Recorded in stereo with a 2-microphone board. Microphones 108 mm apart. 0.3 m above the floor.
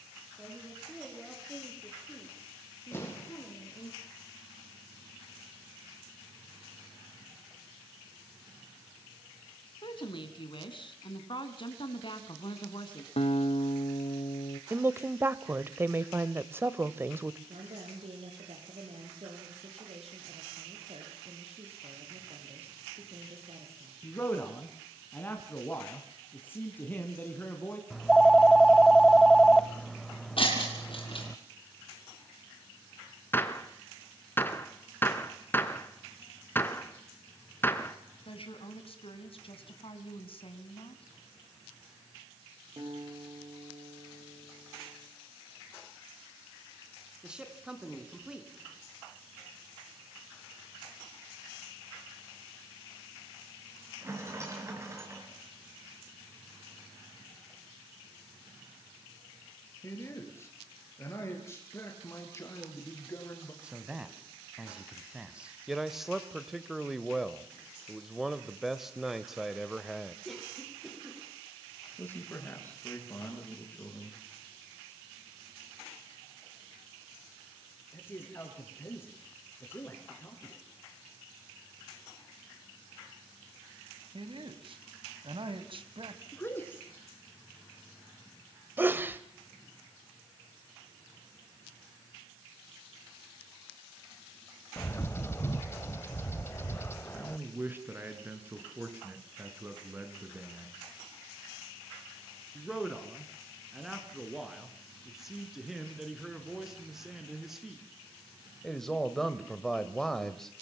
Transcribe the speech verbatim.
So he was still well pleased with peace. He was cunning and insolent. Certainly, if you wish. And the frog jumped on the back of one of the horses. In looking backward, they may find that several things which... One down being at the back of a man's door, the situation of a common clerk in the shoe store of McWonder became dissatisfying. He rode on, and after a while, it seemed to him that he heard a voice... Does your own experience justify you in saying that? The ship's company complete. It is, and I expect my child to be governed by... So that, as you confess. Yet I slept particularly well. It was one of the best nights I had ever had. Was he perhaps very fond of little children? That is how it depends. But you like to talk to it. It is, and I expect... Bruce! I only wish that I had been so fortunate as to have led the band. He rode on, and after a while, it seemed to him that he heard a voice in the sand at his feet. It is all done to provide wives.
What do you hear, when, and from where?
0.4 s a woman speaking: 10° right (ahead or behind), 5.5 m; by 3.9 s 30° left (ahead or behind), 5.5 m
2.9 s an explosion: 20° left (ahead or behind), 7 m
9.8 s a woman speaking: 50° left (ahead or behind), 3 m
13.2 s a guitar: 65° left (ahead or behind), 0.7 m
14.7 s a woman speaking: 20° right (ahead or behind), 1.0 m
17.5 s a woman speaking: 70° right (ahead or behind), 6.5 m
24.0 s a man speaking: 20° left (ahead or behind), 2.5 m
27.9 s a phone ringing: centre (ahead or behind), 0.6 m
30.4 s breaking glass: 55° left (ahead or behind), 6 m
33.3 s a gunshot: 20° left (ahead or behind), 1.6 m
38.2 s a woman speaking: 60° left (ahead or behind), 3 m
42.8 s a guitar: 60° right (ahead or behind), 9 m
47.2 s a man speaking: 10° right (ahead or behind), 3 m
54.0 s a rattle: 25° right (ahead or behind), 5 m
59.8 s a man speaking: 25° left (ahead or behind), 6 m
63.6 s a man speaking: 10° right (ahead or behind), 2.0 m
65.7 s a man speaking: 5° right (ahead or behind), 1.2 m
70.2 s a cough: centre (ahead or behind), 8.5 m
72.0 s a man speaking: 20° left (ahead or behind), 6.5 m
77.9 s a man speaking: 20° left (ahead or behind), 6 m
84.1 s a man speaking: 55° right (ahead or behind), 2.5 m
86.3 s a woman speaking: 20° left (ahead or behind), 3 m
88.8 s a sneeze: 20° right (ahead or behind), 1.6 m
94.8 s a bird: 25° left (ahead or behind), 0.7 m
97.1 s a man speaking: 20° right (ahead or behind), 4 m
102.5 s a man speaking: 5° right (ahead or behind), 3 m
108.6 s a man speaking: 5° left (ahead or behind), 1.4 m